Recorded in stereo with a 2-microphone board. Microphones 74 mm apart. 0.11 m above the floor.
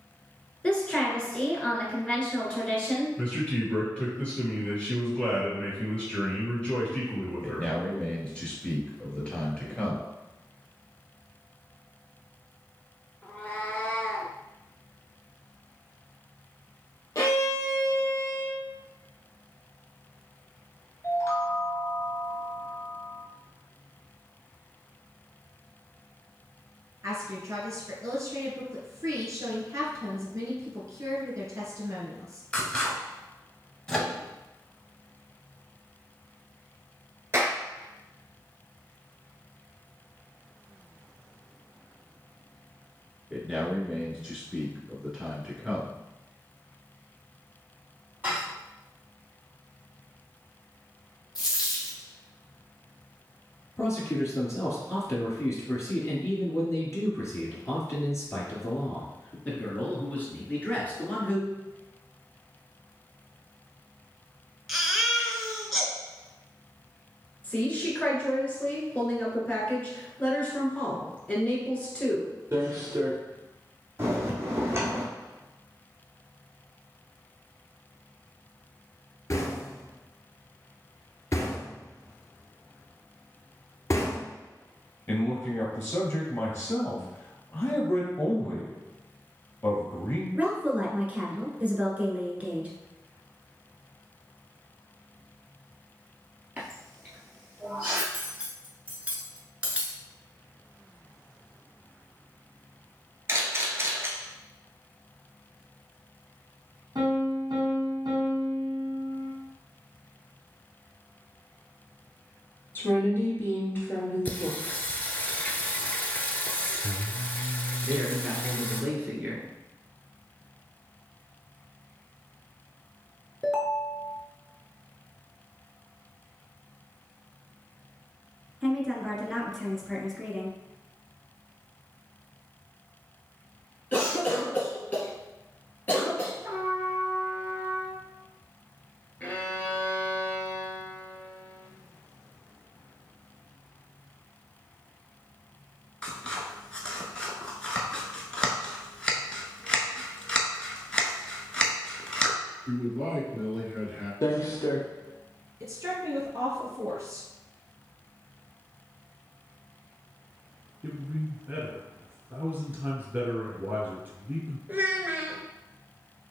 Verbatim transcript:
This travesty on the conventional tradition. Mister T-Brick took this to mean that she was glad at making this journey and rejoiced equally with her. It now remains to speak of the time to come. Asker draw this illustrated booklet free, showing halftones of many people cured with their testimonials. It now remains to speak of the time to come. Prosecutors themselves often refuse to proceed, and even when they do proceed, often in spite of the law. The girl who was neatly dressed, the one who... See, she cried joyously, holding up a package. Letters from home, and Naples too. Thanks, sir. In looking up the subject myself, I have read only of green... Ralph will light my candle, Isabel gaily engaged. Serenity beamed from his book. There in that hold of the lay figure. Henry Dunbar did not return his partner's greeting. We would like Nellie had happened. Thanks, sir. It struck me with awful force. It would be better, a thousand times better and wiser to leave. Mama.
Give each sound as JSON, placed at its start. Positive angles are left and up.
{"t": 0.6, "sound": "a woman speaking", "side_deg": 15, "distance_m": 1.4}
{"t": 3.2, "sound": "a man speaking", "side_deg": 10, "distance_m": 2.0}
{"t": 7.4, "sound": "a man speaking", "side_deg": 15, "distance_m": 1.6}
{"t": 13.2, "sound": "a cat meowing", "side_deg": 20, "distance_m": 0.7}
{"t": 17.1, "sound": "a violin", "side_deg": 50, "distance_m": 1.4}
{"t": 21.0, "sound": "a chime", "side_deg": 40, "distance_m": 0.7}
{"t": 27.0, "sound": "a woman speaking", "side_deg": -45, "distance_m": 2.0}
{"t": 32.5, "sound": "scissors", "side_deg": 20, "distance_m": 1.3}
{"t": 33.9, "sound": "a microwave", "side_deg": 15, "distance_m": 1.3}
{"t": 37.3, "sound": "a clap", "side_deg": -35, "distance_m": 1.6}
{"t": 43.3, "sound": "a man speaking", "side_deg": -10, "distance_m": 1.1}
{"t": 48.2, "sound": "dishes clattering", "side_deg": -25, "distance_m": 2.0}
{"t": 51.4, "sound": "a dropped coin", "side_deg": 85, "distance_m": 1.3}
{"t": 53.8, "sound": "a man speaking", "side_deg": 45, "distance_m": 1.6}
{"t": 59.5, "sound": "a man speaking", "side_deg": 20, "distance_m": 1.5}
{"t": 64.7, "sound": "a baby crying", "side_deg": 0, "distance_m": 0.9}
{"t": 67.4, "sound": "a woman speaking", "side_deg": 20, "distance_m": 1.4}
{"t": 72.5, "sound": "footsteps", "side_deg": -35, "distance_m": 2.0}
{"t": 74.0, "sound": "a bell", "side_deg": -35, "distance_m": 1.7}
{"t": 79.3, "sound": "knocking", "side_deg": 45, "distance_m": 1.1}
{"t": 85.1, "sound": "a man speaking", "side_deg": 40, "distance_m": 1.8}
{"t": 90.3, "sound": "a woman speaking", "side_deg": -20, "distance_m": 1.1}
{"t": 96.6, "sound": "a running tap", "side_deg": -25, "distance_m": 1.5}
{"t": 98.1, "sound": "cutlery clinking", "side_deg": -20, "distance_m": 0.8}
{"t": 103.3, "sound": "a camera shutter", "side_deg": -35, "distance_m": 1.3}
{"t": 107.0, "sound": "a piano", "side_deg": -65, "distance_m": 2.0}
{"t": 112.8, "sound": "a woman speaking", "side_deg": 30, "distance_m": 1.5}
{"t": 114.2, "sound": "singing", "side_deg": 25, "distance_m": 0.6}
{"t": 117.8, "sound": "a man speaking", "side_deg": -20, "distance_m": 1.2}
{"t": 123.4, "sound": "a ringtone", "side_deg": 0, "distance_m": 0.7}
{"t": 128.6, "sound": "a woman speaking", "side_deg": 0, "distance_m": 1.2}
{"t": 133.9, "sound": "a cough", "side_deg": 25, "distance_m": 1.7}
{"t": 136.4, "sound": "a trumpet", "side_deg": -30, "distance_m": 1.0}
{"t": 139.2, "sound": "a violin", "side_deg": 20, "distance_m": 1.0}
{"t": 146.0, "sound": "scissors", "side_deg": 15, "distance_m": 0.9}
{"t": 152.7, "sound": "a man speaking", "side_deg": -5, "distance_m": 1.6}
{"t": 154.2, "sound": "footsteps", "side_deg": 50, "distance_m": 0.9}
{"t": 155.6, "sound": "a woman speaking", "side_deg": -45, "distance_m": 1.8}
{"t": 160.8, "sound": "a man speaking", "side_deg": -25, "distance_m": 1.2}
{"t": 164.7, "sound": "a child speaking", "side_deg": -25, "distance_m": 0.7}